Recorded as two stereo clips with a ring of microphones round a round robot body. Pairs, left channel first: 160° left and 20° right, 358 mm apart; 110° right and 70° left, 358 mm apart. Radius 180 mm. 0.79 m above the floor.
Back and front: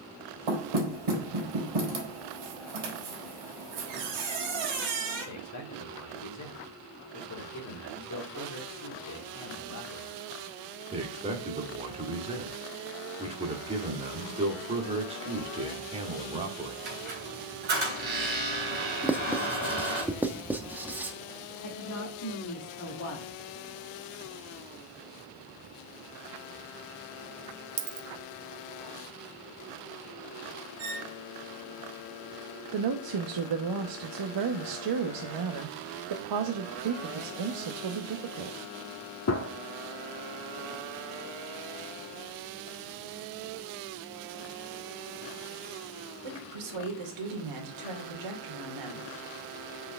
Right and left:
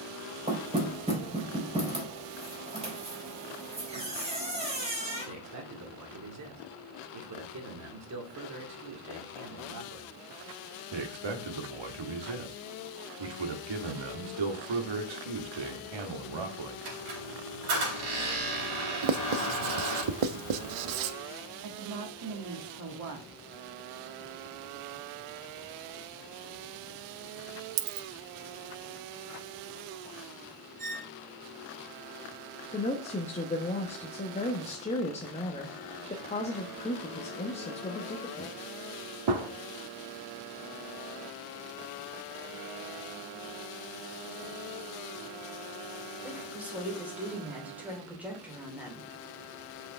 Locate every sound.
0.5 s knocking: 5° right, 3.5 m
5.3 s a man speaking: 115° left, 2 m
10.9 s a man speaking: 50° left, 1.9 m
16.9 s a squeak: 40° left, 3.5 m
19.0 s writing: 65° left, 0.6 m
21.6 s a woman speaking: 110° left, 1.4 m
27.8 s a dropped coin: 45° left, 0.5 m
30.8 s a squeak: straight ahead, 1.7 m
32.7 s a woman speaking: 40° right, 0.8 m
39.3 s a gunshot: 105° left, 0.9 m
46.2 s a woman speaking: 20° right, 3 m